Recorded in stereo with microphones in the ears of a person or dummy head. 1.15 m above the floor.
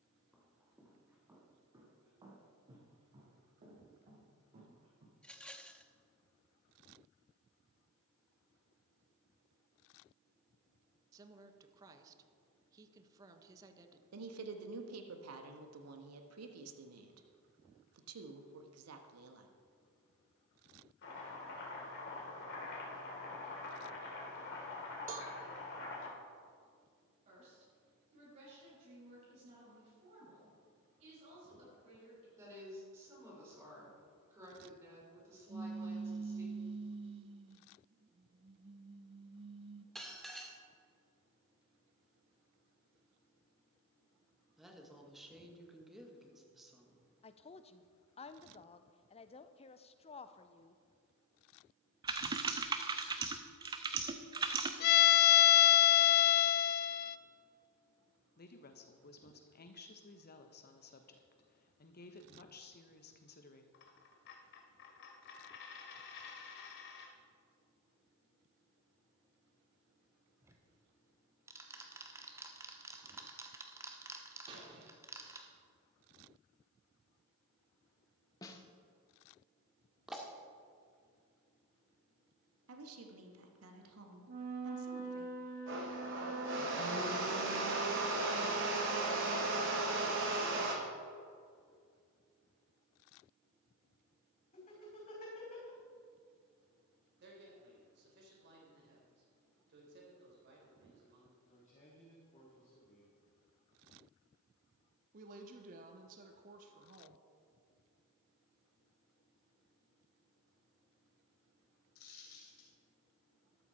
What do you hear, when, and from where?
0.3 s footsteps: 10° left (ahead or behind), 1.6 m; by 5.1 s 35° right (ahead or behind), 4.5 m
5.2 s a rattle: 5° left (ahead or behind), 0.9 m
11.1 s a woman speaking: 25° right (ahead or behind), 1.1 m
14.1 s a woman speaking: 85° right, 1.3 m
21.0 s chopping: 65° left (ahead or behind), 3.5 m
25.1 s a cowbell: 40° right (ahead or behind), 0.6 m
27.2 s a woman speaking: 40° right (ahead or behind), 6 m
32.4 s a woman speaking: 20° right (ahead or behind), 4.5 m
35.5 s a pop: 30° right (ahead or behind), 0.6 m
40.0 s dishes clattering: centre (ahead or behind), 2 m
44.6 s a woman speaking: 5° right (ahead or behind), 1.6 m
47.2 s a woman speaking: 30° left (ahead or behind), 0.6 m
52.0 s typing on a keyboard: 20° right (ahead or behind), 0.6 m
54.8 s a violin: 50° left (ahead or behind), 0.6 m
58.4 s a woman speaking: 55° left (ahead or behind), 1.3 m
63.7 s a dropped coin: 60° left (ahead or behind), 1.5 m
70.4 s ticking: 15° right (ahead or behind), 0.8 m
74.5 s a squeak: 30° right (ahead or behind), 2.5 m
78.4 s a snare drum: 20° left (ahead or behind), 1.3 m
80.1 s a pop: centre (ahead or behind), 1.7 m
82.7 s a woman speaking: 80° right, 1.8 m
84.3 s a flute: 50° right (ahead or behind), 2 m
85.7 s a blender: 60° right (ahead or behind), 1.7 m
94.5 s laughter: 45° left (ahead or behind), 5.5 m
97.2 s a man speaking: 55° right (ahead or behind), 3.5 m
101.5 s a man speaking: 40° left (ahead or behind), 2 m
105.1 s a woman speaking: 45° right (ahead or behind), 0.8 m
112.0 s a dropped coin: 75° left (ahead or behind), 3 m